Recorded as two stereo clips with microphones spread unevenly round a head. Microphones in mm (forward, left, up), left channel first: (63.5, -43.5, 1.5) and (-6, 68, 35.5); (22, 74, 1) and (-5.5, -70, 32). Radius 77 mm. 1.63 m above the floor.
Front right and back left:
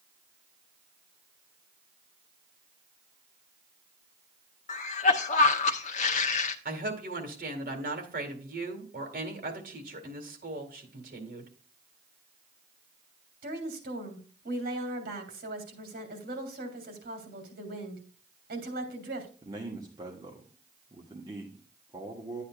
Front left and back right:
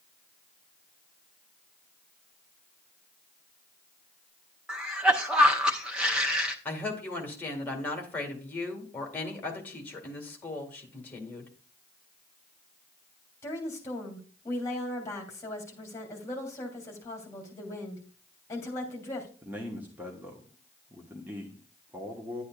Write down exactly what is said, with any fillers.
I hope you understand that I'm not afraid of you or any other teacher in this school, she continued. During the storm, we lay on our backs so as to present as little surface as possible to the wind, and to let the drift. The name is Bedloe, with an E. All the world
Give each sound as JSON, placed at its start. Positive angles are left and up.
{"t": 4.7, "sound": "a cough", "azimuth_deg": -35, "distance_m": 0.5}
{"t": 6.7, "sound": "a woman speaking", "azimuth_deg": 160, "distance_m": 2.0}
{"t": 13.4, "sound": "a woman speaking", "azimuth_deg": 155, "distance_m": 3.0}
{"t": 19.4, "sound": "a man speaking", "azimuth_deg": -175, "distance_m": 1.1}